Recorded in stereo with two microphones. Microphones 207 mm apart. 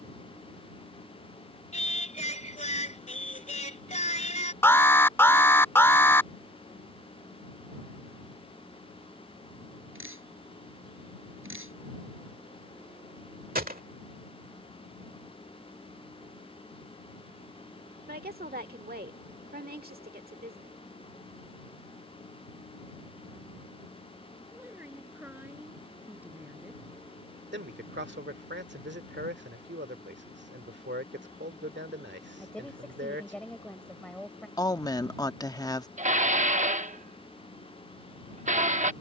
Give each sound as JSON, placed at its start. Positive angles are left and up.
{"t": 1.7, "sound": "singing", "side_deg": 35}
{"t": 4.6, "sound": "an alarm", "side_deg": 10}
{"t": 9.9, "sound": "dripping", "side_deg": -85}
{"t": 13.6, "sound": "a gunshot", "side_deg": -45}
{"t": 18.1, "sound": "a woman speaking", "side_deg": -45}
{"t": 24.5, "sound": "a woman speaking", "side_deg": -10}
{"t": 27.5, "sound": "a man speaking", "side_deg": -60}
{"t": 32.4, "sound": "a woman speaking", "side_deg": 5}
{"t": 34.6, "sound": "a woman speaking", "side_deg": 20}
{"t": 36.0, "sound": "dishes clattering", "side_deg": -35}